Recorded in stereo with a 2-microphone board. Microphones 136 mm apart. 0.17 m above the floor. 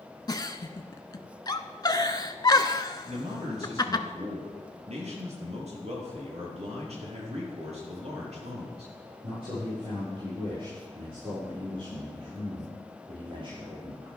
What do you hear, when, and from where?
0.3 s a giggle: 35° left (ahead or behind), 0.6 m
3.1 s a man speaking: 60° right (ahead or behind), 5 m
9.2 s a man speaking: 45° right (ahead or behind), 5.5 m